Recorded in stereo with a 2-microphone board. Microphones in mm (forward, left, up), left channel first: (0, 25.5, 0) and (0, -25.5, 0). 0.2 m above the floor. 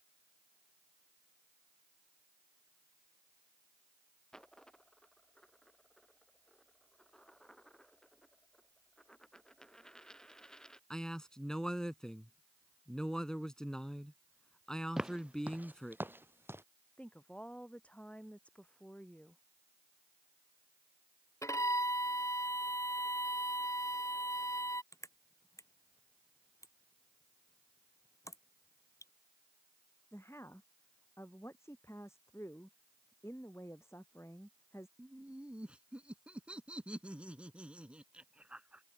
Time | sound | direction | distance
4.3 | a dropped coin | 15° left (ahead or behind) | ?
10.9 | a man speaking | 10° left (ahead or behind) | ?
15.0 | footsteps | 10° right (ahead or behind) | ?
17.0 | a woman speaking | 25° left (ahead or behind) | ?
21.4 | a violin | 75° left (ahead or behind) | ?
24.9 | crushing | 85° left | ?
30.1 | a woman speaking | 60° left (ahead or behind) | ?
35.0 | laughter | 20° right (ahead or behind) | ?